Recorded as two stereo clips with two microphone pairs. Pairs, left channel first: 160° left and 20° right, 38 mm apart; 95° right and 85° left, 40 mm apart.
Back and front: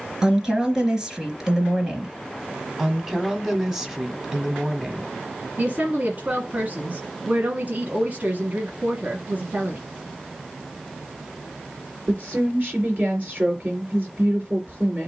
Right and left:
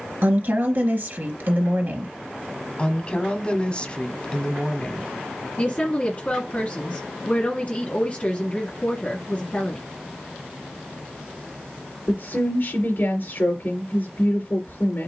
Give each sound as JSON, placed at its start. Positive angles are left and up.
{"t": 0.2, "sound": "a woman speaking", "azimuth_deg": 55, "distance_m": 2.5}
{"t": 2.8, "sound": "a woman speaking", "azimuth_deg": -85, "distance_m": 1.3}
{"t": 5.6, "sound": "a woman speaking", "azimuth_deg": -55, "distance_m": 1.6}
{"t": 12.1, "sound": "a woman speaking", "azimuth_deg": -70, "distance_m": 4.0}